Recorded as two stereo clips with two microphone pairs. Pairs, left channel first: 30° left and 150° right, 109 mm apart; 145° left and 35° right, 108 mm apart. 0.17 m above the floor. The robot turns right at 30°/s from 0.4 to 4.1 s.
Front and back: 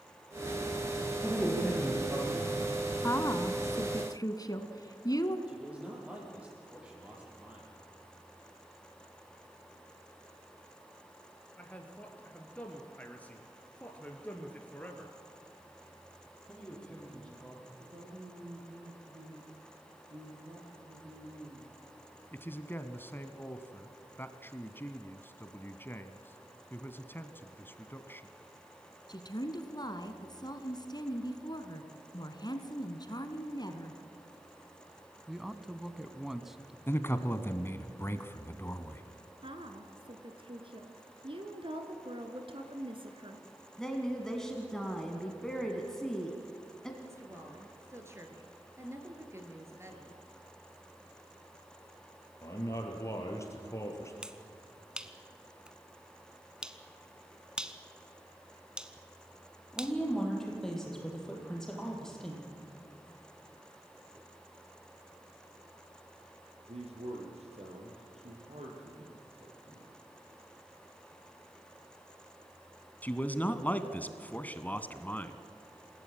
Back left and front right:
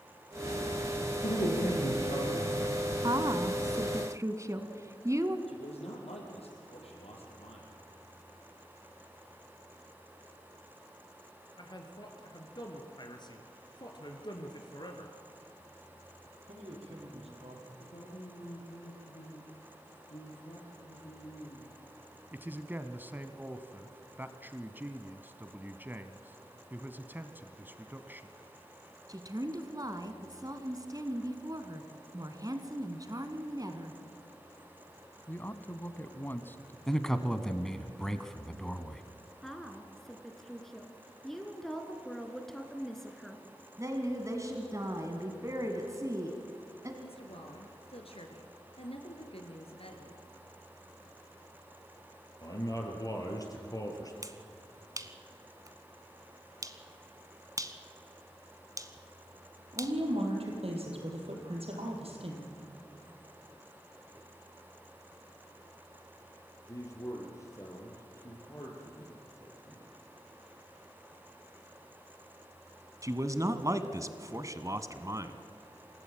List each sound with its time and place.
1.2 s a man speaking: 120° left, 5.5 m; by 2.8 s 165° left, 5.5 m
3.0 s a woman speaking: 25° right, 1.2 m; by 5.4 s 10° left, 1.2 m
5.5 s a man speaking: 130° left, 6.5 m
11.6 s a man speaking: 105° left, 2.5 m
16.5 s a man speaking: 50° right, 6.5 m
17.8 s a woman speaking: 175° left, 4 m
22.3 s a man speaking: 5° left, 1.0 m
29.1 s a woman speaking: 5° left, 1.9 m
35.3 s a man speaking: 125° left, 1.1 m
36.9 s a man speaking: 65° left, 1.2 m
39.4 s a woman speaking: 130° right, 2 m
43.8 s a woman speaking: 50° right, 1.8 m
47.0 s a woman speaking: 145° left, 3 m
52.4 s a man speaking: 90° left, 3.5 m
54.2 s a finger snap: 70° right, 1.1 m
59.7 s a woman speaking: 55° right, 5 m
66.7 s a man speaking: 155° right, 4.5 m
73.0 s a man speaking: 30° right, 1.2 m